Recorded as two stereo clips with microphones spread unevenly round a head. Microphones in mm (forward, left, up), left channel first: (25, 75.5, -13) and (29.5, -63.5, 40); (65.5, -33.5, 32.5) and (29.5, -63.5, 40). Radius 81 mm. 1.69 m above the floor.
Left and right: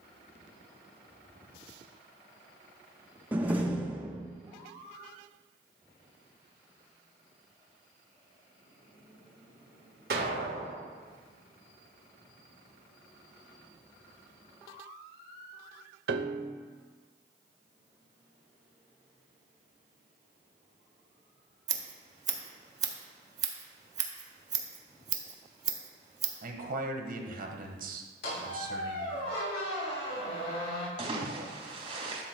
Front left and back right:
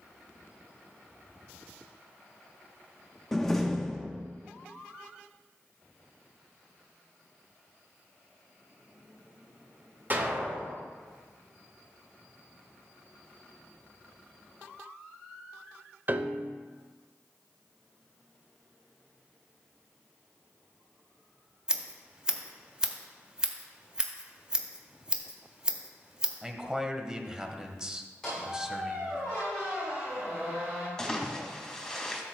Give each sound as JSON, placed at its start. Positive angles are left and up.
{"t": 3.3, "sound": "a door slam", "azimuth_deg": -50, "distance_m": 1.0}
{"t": 10.1, "sound": "an explosion", "azimuth_deg": -95, "distance_m": 5.0}
{"t": 16.1, "sound": "a piano", "azimuth_deg": -90, "distance_m": 1.0}
{"t": 21.7, "sound": "scissors", "azimuth_deg": -85, "distance_m": 1.8}
{"t": 26.4, "sound": "a man speaking", "azimuth_deg": -65, "distance_m": 1.8}
{"t": 28.2, "sound": "a squeak", "azimuth_deg": 120, "distance_m": 4.5}
{"t": 31.0, "sound": "a splash", "azimuth_deg": -35, "distance_m": 2.5}